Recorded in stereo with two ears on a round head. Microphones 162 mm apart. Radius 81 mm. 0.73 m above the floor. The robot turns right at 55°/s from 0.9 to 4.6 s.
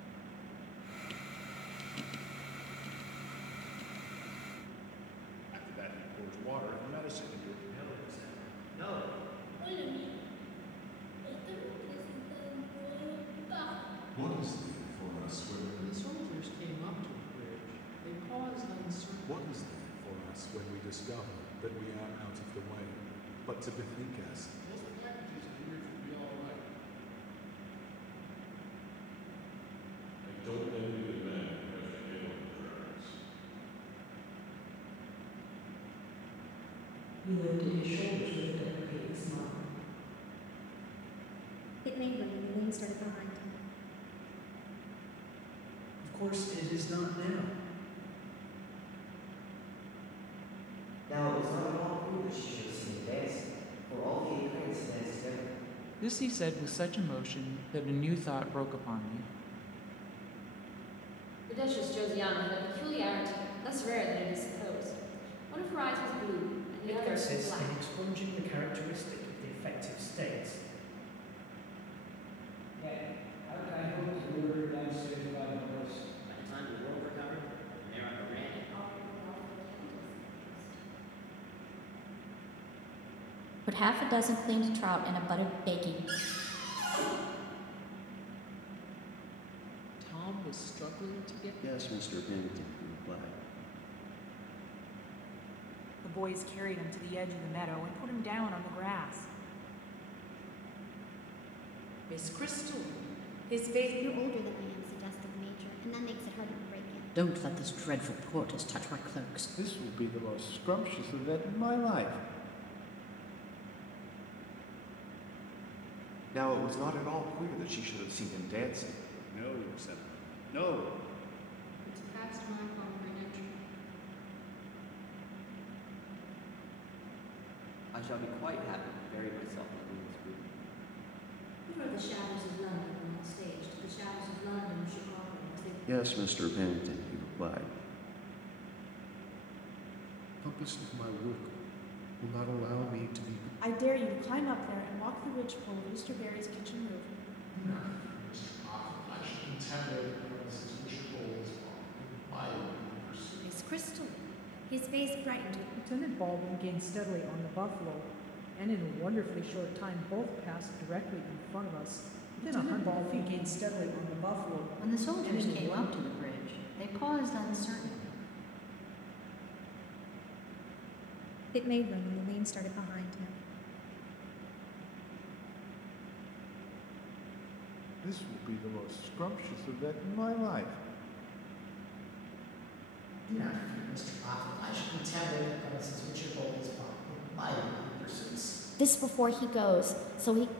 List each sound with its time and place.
5.5 s a man speaking: 45° right (ahead or behind), 1.2 m
7.7 s a man speaking: 20° right (ahead or behind), 3 m
9.6 s a child speaking: 50° right (ahead or behind), 2.5 m
14.1 s a man speaking: 30° left (ahead or behind), 4.5 m
15.7 s a woman speaking: 30° right (ahead or behind), 2.5 m
19.3 s a man speaking: 25° right (ahead or behind), 1.5 m
24.6 s a man speaking: 65° right (ahead or behind), 3.5 m
30.2 s a man speaking: centre (ahead or behind), 3 m
37.2 s a woman speaking: 45° left (ahead or behind), 3.5 m
41.9 s a woman speaking: 60° left (ahead or behind), 1.0 m
46.0 s a man speaking: 60° right (ahead or behind), 3 m
51.1 s a man speaking: 25° left (ahead or behind), 2.5 m
56.0 s a woman speaking: 5° left (ahead or behind), 0.7 m
61.5 s a woman speaking: 5° left (ahead or behind), 2.5 m
66.9 s a man speaking: 45° right (ahead or behind), 3 m
72.8 s a man speaking: 20° left (ahead or behind), 3.5 m
76.3 s a man speaking: 65° right (ahead or behind), 1.7 m
78.7 s a woman speaking: 35° right (ahead or behind), 4.5 m
83.7 s a woman speaking: 25° right (ahead or behind), 0.9 m
86.1 s a cupboard door: 70° right (ahead or behind), 3 m
90.0 s a woman speaking: 25° left (ahead or behind), 0.6 m
91.6 s a man speaking: 40° left (ahead or behind), 0.8 m
96.0 s a woman speaking: 10° left (ahead or behind), 0.7 m
102.1 s a woman speaking: 50° right (ahead or behind), 1.8 m
104.0 s a woman speaking: 35° left (ahead or behind), 0.8 m
107.2 s a woman speaking: centre (ahead or behind), 0.7 m
109.6 s a man speaking: 25° left (ahead or behind), 0.7 m
116.3 s a man speaking: 10° right (ahead or behind), 1.2 m
119.3 s a man speaking: 45° left (ahead or behind), 0.9 m
121.8 s a woman speaking: 80° right, 3 m
127.9 s a man speaking: 35° left (ahead or behind), 1.6 m
131.7 s a woman speaking: 55° left (ahead or behind), 2.5 m
135.9 s a man speaking: 10° right (ahead or behind), 0.8 m
140.4 s a man speaking: 55° right (ahead or behind), 0.8 m
143.6 s a woman speaking: 35° left (ahead or behind), 1.0 m
147.5 s a man speaking: 10° left (ahead or behind), 5.5 m
153.4 s a woman speaking: 55° right (ahead or behind), 1.0 m
155.8 s a woman speaking: 5° right (ahead or behind), 0.7 m
162.4 s a woman speaking: 35° right (ahead or behind), 1.4 m
164.8 s a woman speaking: 10° left (ahead or behind), 1.4 m
171.5 s a woman speaking: 45° left (ahead or behind), 0.6 m
178.0 s a man speaking: 20° left (ahead or behind), 0.7 m
183.3 s a man speaking: 20° right (ahead or behind), 5 m
188.8 s a woman speaking: 30° left (ahead or behind), 0.6 m